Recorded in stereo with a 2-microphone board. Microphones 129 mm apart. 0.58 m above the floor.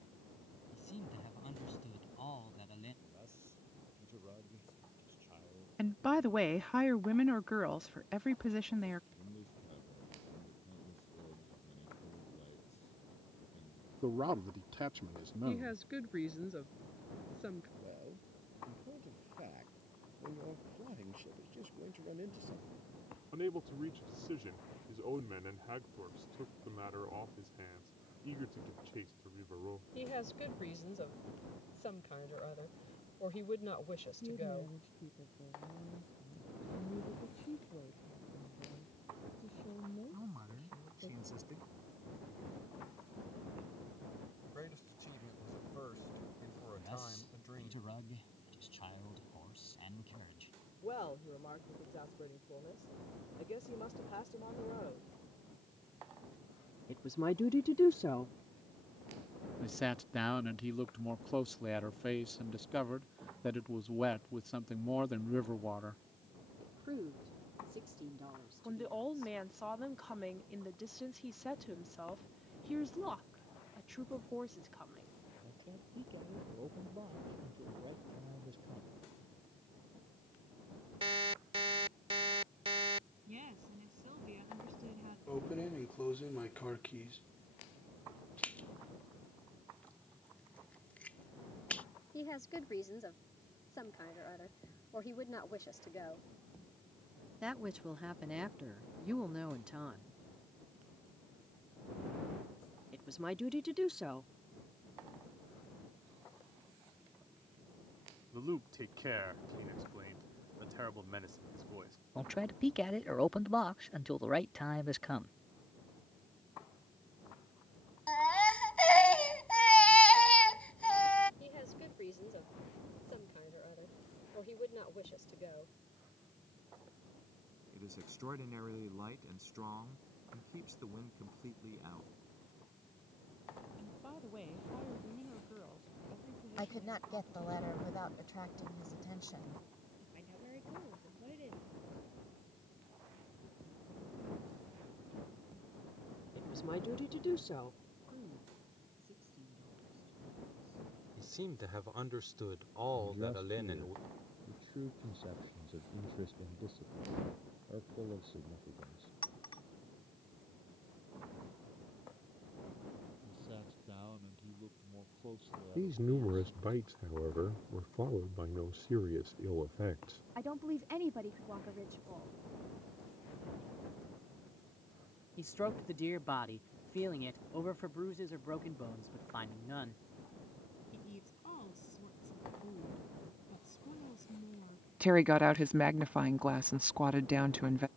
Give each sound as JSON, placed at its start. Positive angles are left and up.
{"t": 0.7, "sound": "a man speaking", "side_deg": 65}
{"t": 3.0, "sound": "a man speaking", "side_deg": -20}
{"t": 5.8, "sound": "a woman speaking", "side_deg": -5}
{"t": 9.1, "sound": "a man speaking", "side_deg": 60}
{"t": 14.0, "sound": "a man speaking", "side_deg": -40}
{"t": 15.4, "sound": "a woman speaking", "side_deg": -10}
{"t": 17.8, "sound": "a man speaking", "side_deg": -85}
{"t": 23.3, "sound": "a man speaking", "side_deg": -50}
{"t": 29.9, "sound": "a woman speaking", "side_deg": 65}
{"t": 34.2, "sound": "a woman speaking", "side_deg": 55}
{"t": 40.1, "sound": "a man speaking", "side_deg": -25}
{"t": 44.5, "sound": "a man speaking", "side_deg": 25}
{"t": 46.8, "sound": "a man speaking", "side_deg": 50}
{"t": 50.8, "sound": "a woman speaking", "side_deg": 60}
{"t": 56.9, "sound": "a woman speaking", "side_deg": 25}
{"t": 59.6, "sound": "a man speaking", "side_deg": 0}
{"t": 66.6, "sound": "a woman speaking", "side_deg": -40}
{"t": 68.7, "sound": "a woman speaking", "side_deg": 0}
{"t": 75.4, "sound": "a man speaking", "side_deg": -40}
{"t": 81.0, "sound": "an alarm clock", "side_deg": -45}
{"t": 83.3, "sound": "a woman speaking", "side_deg": -80}
{"t": 85.3, "sound": "keys jangling", "side_deg": 10}
{"t": 92.1, "sound": "a woman speaking", "side_deg": 25}
{"t": 97.4, "sound": "a woman speaking", "side_deg": -5}
{"t": 102.9, "sound": "a woman speaking", "side_deg": -5}
{"t": 108.3, "sound": "a man speaking", "side_deg": -30}
{"t": 112.2, "sound": "a man speaking", "side_deg": 5}
{"t": 118.1, "sound": "a baby crying", "side_deg": 10}
{"t": 121.4, "sound": "a woman speaking", "side_deg": 60}
{"t": 127.7, "sound": "a man speaking", "side_deg": -25}
{"t": 133.8, "sound": "a woman speaking", "side_deg": -5}
{"t": 136.6, "sound": "a woman speaking", "side_deg": 30}
{"t": 140.0, "sound": "a woman speaking", "side_deg": -75}
{"t": 146.3, "sound": "a woman speaking", "side_deg": 40}
{"t": 147.8, "sound": "a woman speaking", "side_deg": -50}
{"t": 151.2, "sound": "a man speaking", "side_deg": -30}
{"t": 152.9, "sound": "a man speaking", "side_deg": -40}
{"t": 159.2, "sound": "a clink", "side_deg": 40}
{"t": 163.2, "sound": "a man speaking", "side_deg": -45}
{"t": 165.8, "sound": "a man speaking", "side_deg": -35}
{"t": 170.3, "sound": "a woman speaking", "side_deg": -20}
{"t": 175.4, "sound": "a man speaking", "side_deg": 20}
{"t": 180.9, "sound": "a woman speaking", "side_deg": 80}
{"t": 185.0, "sound": "a woman speaking", "side_deg": -10}